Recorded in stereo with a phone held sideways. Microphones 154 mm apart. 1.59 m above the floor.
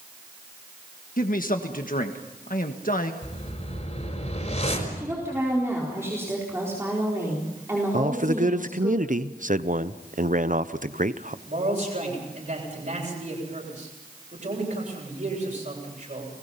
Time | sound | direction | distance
1.2 | a man speaking | 65° left (ahead or behind) | 1.5 m
3.2 | a whoosh | 45° left (ahead or behind) | 4 m
5.0 | a woman speaking | 15° right (ahead or behind) | 4.5 m
7.9 | a man speaking | 60° right (ahead or behind) | 0.8 m
11.4 | a man speaking | 60° right (ahead or behind) | 8.5 m